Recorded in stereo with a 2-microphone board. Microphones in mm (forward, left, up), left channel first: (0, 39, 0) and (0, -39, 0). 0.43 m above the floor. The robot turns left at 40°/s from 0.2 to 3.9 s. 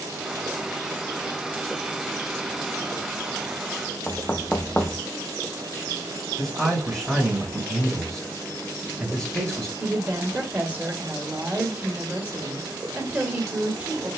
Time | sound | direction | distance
4.1 | knocking | 20° left (ahead or behind) | 0.6 m
6.4 | a man speaking | centre (ahead or behind) | 1.7 m
9.8 | a woman speaking | 20° right (ahead or behind) | 1.7 m